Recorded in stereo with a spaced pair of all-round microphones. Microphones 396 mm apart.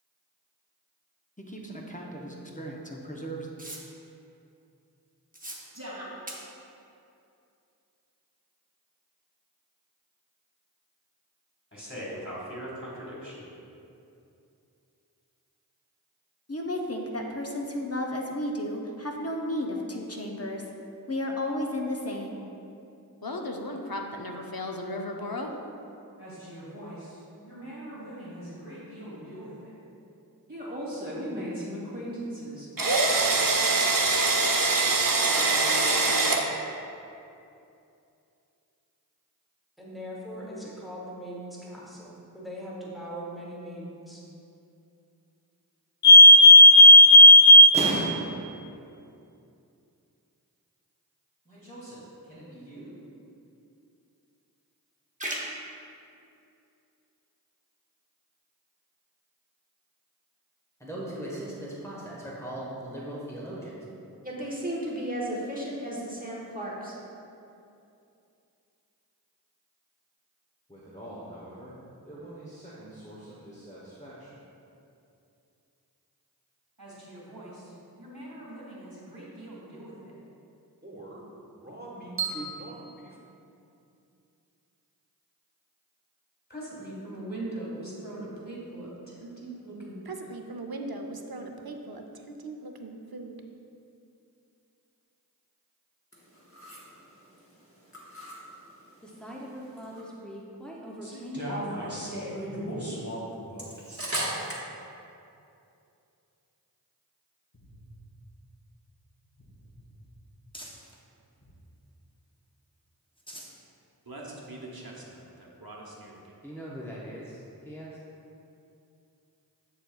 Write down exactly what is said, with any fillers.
He keeps an account of his experience and preserves it. Down. I say without fear of contradiction. You may think that persons who love as we do have no need of two chambers. We are always in the same. Well, there's one crop that never fails in Riverboro. As to your voice, your manner of living has a great deal to do with it. Here also we made some acquaintances. And therefore is it called the Maiden's Castle, for they have devoured many maidens. Why, Joseph, can it be you? And those who assist this process are called liberal theologians. Yet they seem to be as efficient as the Sam Clarks. With it all, however, there was a second source of dissatisfaction. As to your voice, your manner of living has a great deal to do with it. Or, raw meat should not be. Presently from a window was thrown a plateful of tempting-looking. Presently from a window was thrown a plateful of tempting-looking food. The sight of her father's grief quite overcame. Sit down, I say, you will swallow the boat. Blessed be the chestnut that brought us here together. Do you know who that is? He asked.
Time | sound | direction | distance
1.4 | a man speaking | 20° left (ahead or behind) | 0.6 m
3.6 | tearing paper | 20° right (ahead or behind) | 0.7 m
5.7 | a woman speaking | 45° right (ahead or behind) | 1.8 m
11.7 | a man speaking | 30° left (ahead or behind) | 1.8 m
16.5 | a woman speaking | 40° left (ahead or behind) | 0.6 m
23.2 | a woman speaking | 70° left (ahead or behind) | 0.6 m
26.2 | a woman speaking | 75° left (ahead or behind) | 1.5 m
30.5 | a woman speaking | 25° right (ahead or behind) | 2.0 m
32.8 | a drill | 60° right (ahead or behind) | 0.6 m
39.8 | a woman speaking | centre (ahead or behind) | 1.3 m
46.0 | a fire alarm | 45° left (ahead or behind) | 1.2 m
47.7 | an explosion | 15° right (ahead or behind) | 0.8 m
51.5 | a man speaking | 20° left (ahead or behind) | 1.9 m
55.2 | a splash | 20° right (ahead or behind) | 0.8 m
60.8 | a man speaking | 10° left (ahead or behind) | 1.1 m
64.2 | a woman speaking | 20° right (ahead or behind) | 1.1 m
70.7 | a man speaking | 20° left (ahead or behind) | 0.9 m
76.8 | a woman speaking | 65° right (ahead or behind) | 2 m
80.8 | a man speaking | 25° right (ahead or behind) | 1.0 m
82.2 | a bell | 35° right (ahead or behind) | 0.5 m
86.5 | a woman speaking | 25° left (ahead or behind) | 1.6 m
90.0 | a woman speaking | 70° right (ahead or behind) | 0.6 m
96.1 | cutlery clinking | 35° left (ahead or behind) | 1.1 m
99.0 | a woman speaking | 5° left (ahead or behind) | 0.6 m
101.0 | a woman speaking | 50° left (ahead or behind) | 1.8 m
103.6 | cutlery clinking | 35° right (ahead or behind) | 1.2 m
107.5 | an explosion | 70° left (ahead or behind) | 1.3 m
110.5 | crumpling | 15° left (ahead or behind) | 0.7 m
114.0 | a man speaking | 70° right (ahead or behind) | 1.0 m
116.4 | a man speaking | 5° left (ahead or behind) | 0.6 m